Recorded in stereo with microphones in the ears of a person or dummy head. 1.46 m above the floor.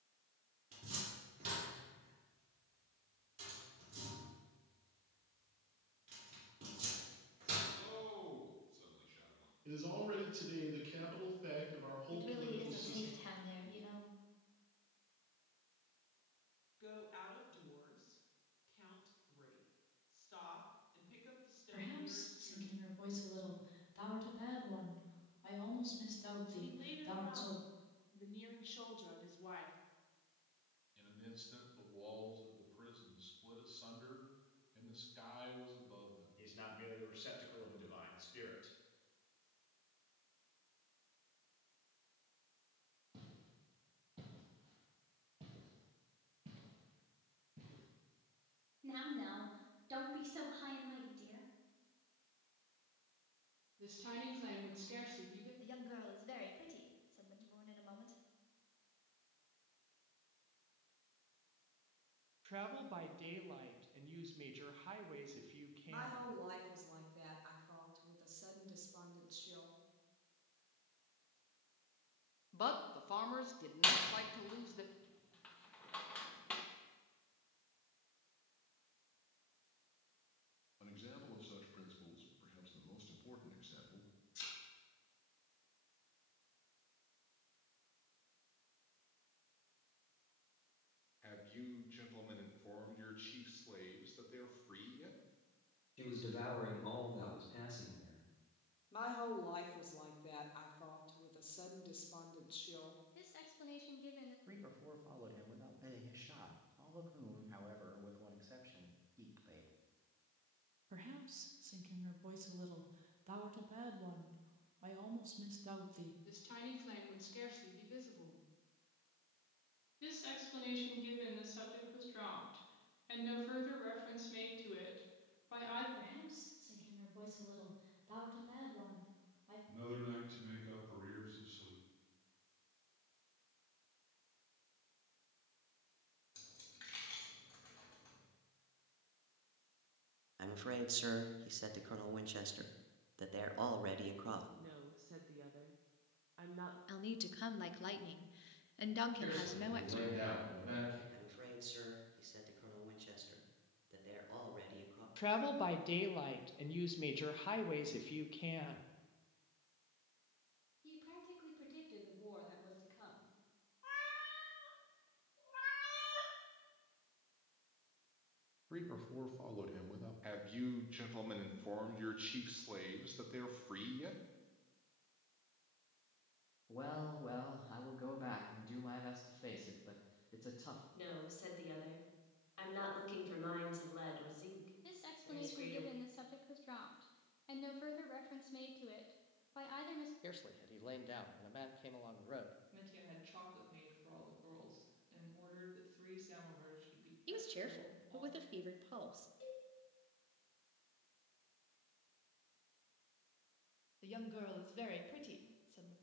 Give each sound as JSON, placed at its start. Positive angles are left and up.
{"t": 0.7, "sound": "a cupboard door", "side_deg": -50, "distance_m": 2.5}
{"t": 7.7, "sound": "a man speaking", "side_deg": -75, "distance_m": 3.0}
{"t": 9.7, "sound": "a man speaking", "side_deg": -50, "distance_m": 2.5}
{"t": 12.1, "sound": "a woman speaking", "side_deg": 75, "distance_m": 2.0}
{"t": 16.8, "sound": "a woman speaking", "side_deg": 75, "distance_m": 2.0}
{"t": 21.7, "sound": "a woman speaking", "side_deg": 60, "distance_m": 3.5}
{"t": 26.6, "sound": "a woman speaking", "side_deg": 35, "distance_m": 1.5}
{"t": 31.0, "sound": "a man speaking", "side_deg": -10, "distance_m": 2.5}
{"t": 36.4, "sound": "a man speaking", "side_deg": 70, "distance_m": 3.5}
{"t": 43.1, "sound": "footsteps", "side_deg": -35, "distance_m": 3.0}
{"t": 48.8, "sound": "a woman speaking", "side_deg": -25, "distance_m": 1.9}
{"t": 53.8, "sound": "a woman speaking", "side_deg": -60, "distance_m": 1.1}
{"t": 55.6, "sound": "a woman speaking", "side_deg": 55, "distance_m": 1.2}
{"t": 62.5, "sound": "a woman speaking", "side_deg": -35, "distance_m": 0.6}
{"t": 65.9, "sound": "a woman speaking", "side_deg": -80, "distance_m": 1.4}
{"t": 72.5, "sound": "a woman speaking", "side_deg": 45, "distance_m": 0.6}
{"t": 73.8, "sound": "a door slam", "side_deg": 5, "distance_m": 0.7}
{"t": 80.8, "sound": "a man speaking", "side_deg": 30, "distance_m": 1.1}
{"t": 84.3, "sound": "a thud", "side_deg": 60, "distance_m": 3.5}
{"t": 91.2, "sound": "a man speaking", "side_deg": 5, "distance_m": 1.3}
{"t": 96.0, "sound": "a man speaking", "side_deg": 30, "distance_m": 1.4}
{"t": 98.9, "sound": "a woman speaking", "side_deg": 25, "distance_m": 0.9}
{"t": 103.2, "sound": "a woman speaking", "side_deg": 50, "distance_m": 0.6}
{"t": 104.5, "sound": "a man speaking", "side_deg": -15, "distance_m": 0.9}
{"t": 110.9, "sound": "a woman speaking", "side_deg": -40, "distance_m": 0.6}
{"t": 116.2, "sound": "a woman speaking", "side_deg": 85, "distance_m": 2.0}
{"t": 120.0, "sound": "a woman speaking", "side_deg": 65, "distance_m": 1.5}
{"t": 126.0, "sound": "a woman speaking", "side_deg": -35, "distance_m": 2.5}
{"t": 129.7, "sound": "a man speaking", "side_deg": -45, "distance_m": 1.9}
{"t": 136.3, "sound": "a dropped coin", "side_deg": 15, "distance_m": 1.7}
{"t": 140.4, "sound": "a man speaking", "side_deg": -75, "distance_m": 0.6}
{"t": 144.6, "sound": "a woman speaking", "side_deg": -60, "distance_m": 0.5}
{"t": 146.9, "sound": "a woman speaking", "side_deg": 50, "distance_m": 0.5}
{"t": 149.2, "sound": "a man speaking", "side_deg": -50, "distance_m": 2.5}
{"t": 151.1, "sound": "a man speaking", "side_deg": -65, "distance_m": 1.3}
{"t": 155.2, "sound": "a woman speaking", "side_deg": 20, "distance_m": 0.6}
{"t": 160.8, "sound": "a woman speaking", "side_deg": 15, "distance_m": 2.0}
{"t": 163.8, "sound": "a cat meowing", "side_deg": 55, "distance_m": 2.0}
{"t": 168.7, "sound": "a man speaking", "side_deg": 5, "distance_m": 0.8}
{"t": 170.2, "sound": "a man speaking", "side_deg": -10, "distance_m": 0.7}
{"t": 176.7, "sound": "a man speaking", "side_deg": 15, "distance_m": 0.7}
{"t": 180.9, "sound": "a woman speaking", "side_deg": 80, "distance_m": 2.0}
{"t": 184.8, "sound": "a woman speaking", "side_deg": 25, "distance_m": 0.5}
{"t": 190.2, "sound": "a man speaking", "side_deg": 25, "distance_m": 0.6}
{"t": 192.7, "sound": "a woman speaking", "side_deg": -45, "distance_m": 1.8}
{"t": 197.3, "sound": "a woman speaking", "side_deg": -35, "distance_m": 0.6}
{"t": 199.4, "sound": "a cowbell", "side_deg": 55, "distance_m": 3.5}
{"t": 204.0, "sound": "a woman speaking", "side_deg": 30, "distance_m": 0.8}